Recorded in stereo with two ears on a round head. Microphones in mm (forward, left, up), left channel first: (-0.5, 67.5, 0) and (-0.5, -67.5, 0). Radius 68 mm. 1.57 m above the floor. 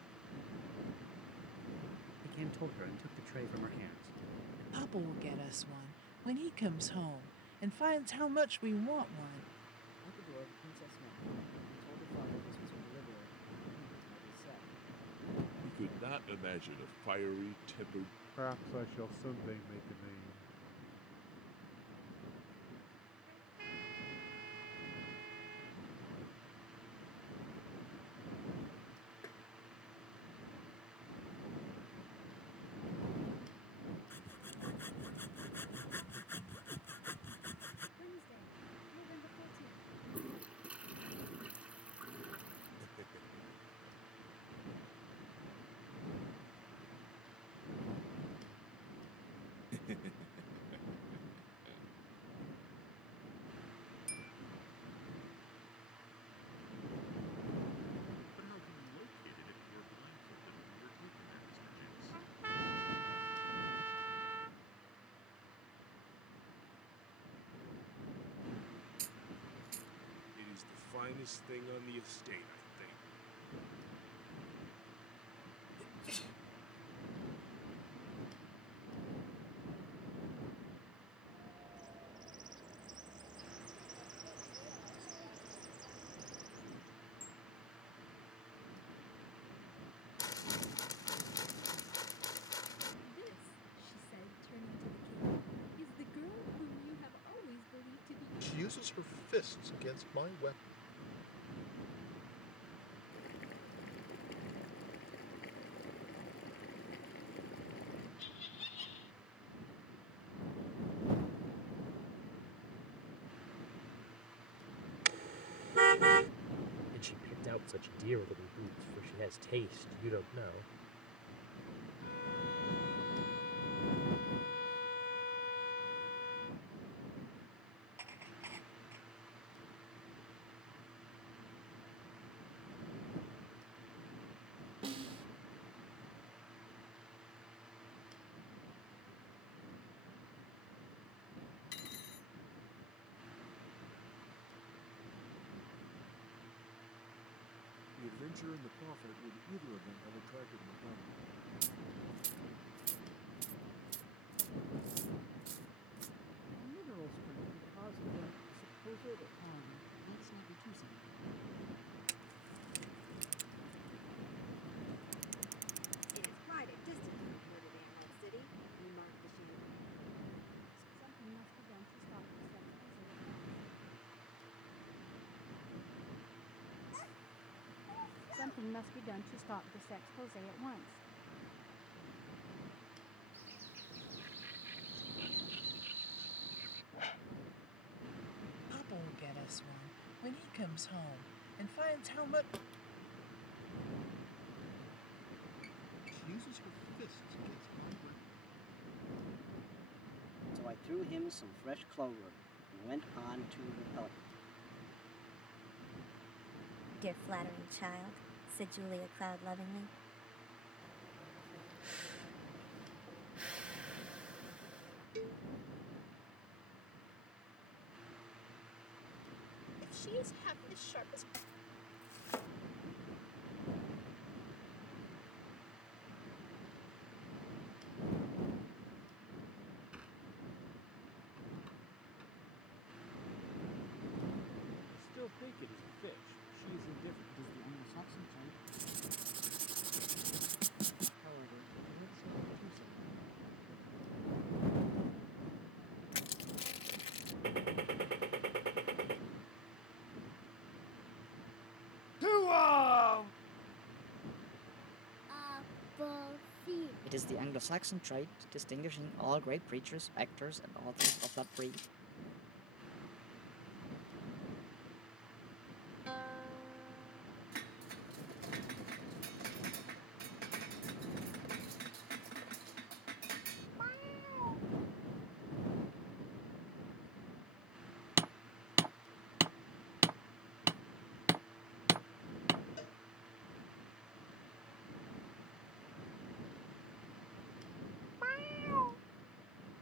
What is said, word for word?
He came toward her and took the tray from her hands. Papa will get us one when he comes home and finds how much we want one. At the door, the princess met him and told her father this was her deliverer, and he said. You could not imagine a fiery, tempered... Perhaps I shall someday make a name. Finest thing on the estate, I think. This, she said, turning to the king, is the girl whom you have always believed to be. She uses her fists against my weapon. And she picked out such dear little boots, for she has taste you don't know. The adventure and the prophet, would either of them have attracted Montgomery? Mineral spring because of the supposed harm. Let's not be too simple. It is quite a distance from here to Vandal City, remarked the shaman. Something must be done to stop this substance. Something must be done to stop this expose at once. Papa will get us one when he comes home and finds how much... She uses her fists against my weapon. So I threw him some fresh clover and went on to repel him. Dear flattering child, said Julia Cloud lovingly. If she is half as sharp as... Still think it is a fish. She is indifferent. Does the Anglo-Saxon type? However, let's not be too simple. To um. It is the Anglo-Saxon trait distinguishing all great preachers, actors, and authors of that breed.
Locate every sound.
2.2 s a man speaking: 70° right (ahead or behind)
4.7 s a woman speaking: 55° right (ahead or behind)
10.0 s a man speaking: 30° left (ahead or behind)
15.6 s a man speaking: 50° right (ahead or behind)
18.4 s a man speaking: 20° left (ahead or behind)
23.3 s a trumpet: 65° right (ahead or behind)
29.2 s tapping: 20° left (ahead or behind)
34.1 s sawing: 15° left (ahead or behind)
38.0 s a woman speaking: 70° left (ahead or behind)
40.1 s a toilet flushing: 10° right (ahead or behind)
42.8 s laughter: 25° right (ahead or behind)
49.7 s laughter: 55° right (ahead or behind)
54.1 s a bell: 5° right (ahead or behind)
58.4 s a man speaking: 85° left
62.1 s a trumpet: 15° right (ahead or behind)
69.0 s a dropped coin: 60° right (ahead or behind)
70.3 s a man speaking: 80° right
75.8 s a sneeze: 5° left (ahead or behind)
81.2 s a bird: 30° right (ahead or behind)
87.2 s a bicycle bell: 15° left (ahead or behind)
90.2 s a rattle: 25° left (ahead or behind)
93.0 s a woman speaking: 65° left (ahead or behind)
98.4 s a man speaking: 75° left (ahead or behind)
103.1 s boiling: 70° left (ahead or behind)
108.2 s laughter: 45° left (ahead or behind)
115.0 s a car horn: 65° right (ahead or behind)
116.9 s a man speaking: 75° right (ahead or behind)
122.0 s a violin: 65° left (ahead or behind)
128.0 s dishes clattering: 15° right (ahead or behind)
134.8 s a snare drum: 35° right (ahead or behind)
141.7 s cutlery clinking: 80° left
148.0 s a man speaking: 25° right (ahead or behind)
151.6 s a dropped coin: 60° right (ahead or behind)
156.6 s a man speaking: 10° right (ahead or behind)
159.4 s a man speaking: 50° left (ahead or behind)
162.1 s a camera shutter: 55° right (ahead or behind)
166.1 s a woman speaking: 80° left
170.9 s a woman speaking: 30° right (ahead or behind)
176.9 s a child speaking: 40° left (ahead or behind)
178.3 s a woman speaking: 15° left (ahead or behind)
183.3 s a bird: 15° right (ahead or behind)
186.9 s a whoosh: 50° left (ahead or behind)
188.7 s a woman speaking: 65° left (ahead or behind)
192.5 s a drawer: 5° right (ahead or behind)
196.1 s a man speaking: 65° left (ahead or behind)
200.6 s a man speaking: 5° right (ahead or behind)
207.0 s a woman speaking: 15° right (ahead or behind)
210.8 s breathing: 10° right (ahead or behind)
215.2 s a cowbell: 65° right (ahead or behind)
219.8 s a woman speaking: 55° left (ahead or behind)
221.3 s chopping: 15° left (ahead or behind)
229.9 s a sliding door: 5° right (ahead or behind)
234.9 s a man speaking: 20° left (ahead or behind)
237.3 s a man speaking: 35° left (ahead or behind)
238.7 s writing: 35° right (ahead or behind)
241.2 s a man speaking: 85° right
246.1 s crushing: 40° left (ahead or behind)
247.4 s a gunshot: 70° right (ahead or behind)
252.2 s a shout: 30° left (ahead or behind)
255.3 s singing: 10° right (ahead or behind)
257.1 s a man speaking: 45° right (ahead or behind)
261.0 s breaking glass: 55° left (ahead or behind)
266.1 s a guitar: 10° right (ahead or behind)
267.5 s dishes clattering: 70° right (ahead or behind)
273.8 s a cat meowing: 35° right (ahead or behind)
278.2 s hammering: 15° right (ahead or behind)
282.8 s a cowbell: 55° left (ahead or behind)
288.2 s a cat meowing: 10° right (ahead or behind)